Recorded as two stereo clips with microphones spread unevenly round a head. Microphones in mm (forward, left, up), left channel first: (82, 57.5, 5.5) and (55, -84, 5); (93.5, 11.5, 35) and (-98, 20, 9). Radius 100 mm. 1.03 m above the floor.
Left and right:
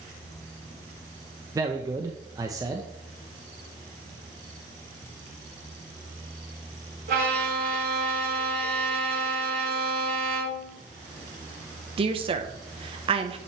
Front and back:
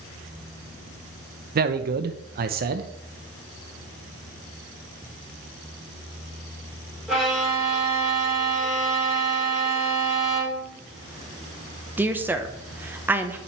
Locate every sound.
1.6 s a man speaking: 170° right, 0.7 m
7.1 s a violin: 95° right, 4 m
12.0 s a woman speaking: 120° right, 0.8 m